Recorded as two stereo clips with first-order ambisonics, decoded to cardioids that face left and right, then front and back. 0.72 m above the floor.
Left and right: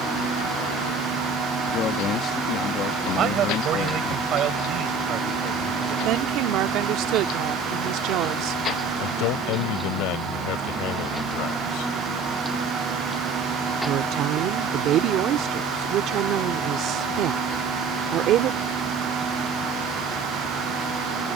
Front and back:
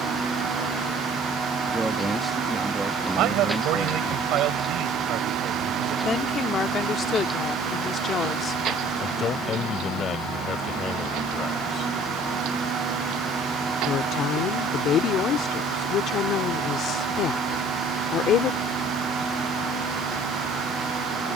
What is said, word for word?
I have accordingly compiled these articles. Then King Mark understood that and was jealous. I don't envy the men who have to handle the crabs. For a time, the baby oysters, which are known as speck, are able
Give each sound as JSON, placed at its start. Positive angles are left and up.
{"t": 1.7, "sound": "a man speaking", "azimuth_deg": 100}
{"t": 3.2, "sound": "a man speaking", "azimuth_deg": -140}
{"t": 6.0, "sound": "a woman speaking", "azimuth_deg": -60}
{"t": 9.0, "sound": "a man speaking", "azimuth_deg": 65}
{"t": 13.9, "sound": "a woman speaking", "azimuth_deg": -45}